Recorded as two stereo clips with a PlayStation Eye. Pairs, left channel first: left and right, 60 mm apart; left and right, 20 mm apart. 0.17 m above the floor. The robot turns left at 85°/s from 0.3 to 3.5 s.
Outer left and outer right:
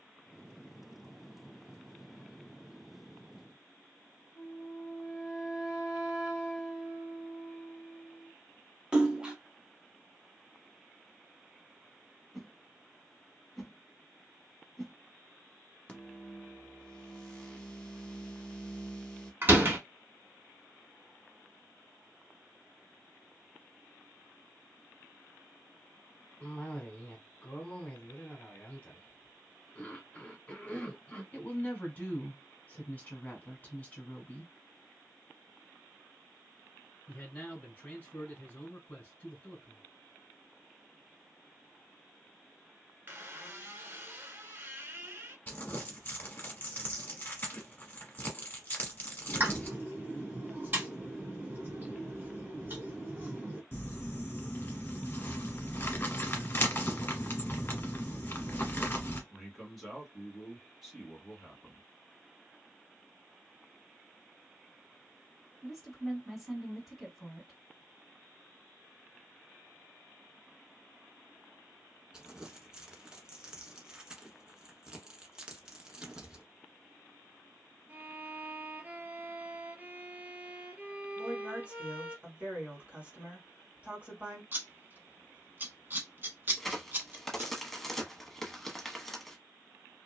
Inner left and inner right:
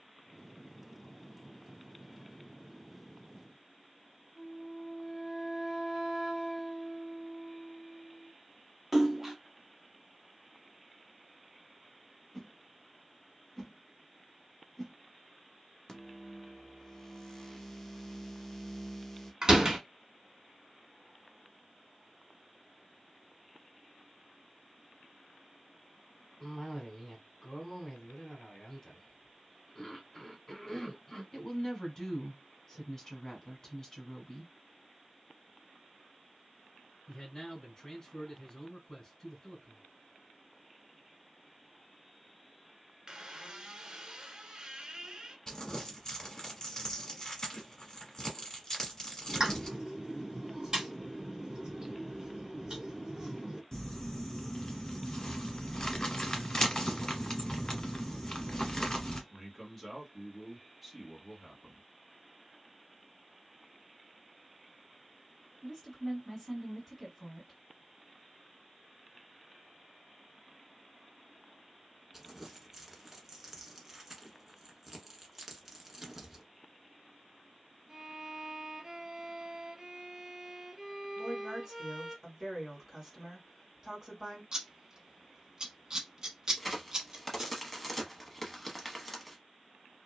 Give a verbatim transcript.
Madre mía, cómo me duele la garganta. It will never do, said Mister Rattler to Mister Roby. He had now been transferred at his own request to the Philippines. When he comes out, we will see what will happen. What is to prevent my sending the ticket for it? Lord Yardsfield, a very old customer, talks of buying...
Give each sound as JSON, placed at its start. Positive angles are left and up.
{"t": 4.3, "sound": "a flute", "side_deg": -10, "distance_m": 1.2}
{"t": 8.9, "sound": "a splash", "side_deg": -20, "distance_m": 0.7}
{"t": 12.3, "sound": "a whoosh", "side_deg": 5, "distance_m": 1.0}
{"t": 15.9, "sound": "a microwave", "side_deg": 20, "distance_m": 0.8}
{"t": 19.4, "sound": "a door slam", "side_deg": -40, "distance_m": 1.0}
{"t": 26.4, "sound": "a cough", "side_deg": 25, "distance_m": 1.4}
{"t": 31.3, "sound": "a woman speaking", "side_deg": 30, "distance_m": 1.5}
{"t": 37.1, "sound": "a man speaking", "side_deg": 20, "distance_m": 1.5}
{"t": 43.1, "sound": "a squeak", "side_deg": -45, "distance_m": 0.6}
{"t": 45.5, "sound": "crumpling", "side_deg": 30, "distance_m": 1.2}
{"t": 49.3, "sound": "a pop", "side_deg": -35, "distance_m": 1.7}
{"t": 53.7, "sound": "crumpling", "side_deg": 40, "distance_m": 1.3}
{"t": 59.3, "sound": "a man speaking", "side_deg": 0, "distance_m": 1.7}
{"t": 65.6, "sound": "a woman speaking", "side_deg": 0, "distance_m": 1.8}
{"t": 72.1, "sound": "crumpling", "side_deg": -15, "distance_m": 0.9}
{"t": 77.9, "sound": "a violin", "side_deg": -30, "distance_m": 0.6}
{"t": 81.2, "sound": "a woman speaking", "side_deg": -25, "distance_m": 1.7}
{"t": 84.5, "sound": "scissors", "side_deg": -35, "distance_m": 0.8}
{"t": 86.6, "sound": "a crack", "side_deg": 5, "distance_m": 0.6}